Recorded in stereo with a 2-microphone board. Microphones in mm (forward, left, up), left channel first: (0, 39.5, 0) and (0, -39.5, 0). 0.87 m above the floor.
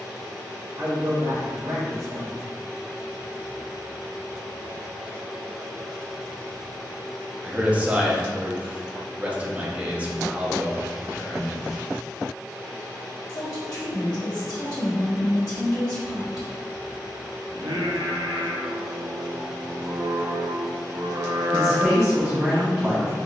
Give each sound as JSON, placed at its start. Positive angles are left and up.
{"t": 0.8, "sound": "a man speaking", "side_deg": -40, "distance_m": 1.2}
{"t": 7.4, "sound": "a man speaking", "side_deg": -20, "distance_m": 1.0}
{"t": 13.3, "sound": "a woman speaking", "side_deg": 50, "distance_m": 1.5}
{"t": 17.5, "sound": "singing", "side_deg": -65, "distance_m": 0.7}
{"t": 21.5, "sound": "a woman speaking", "side_deg": -30, "distance_m": 1.5}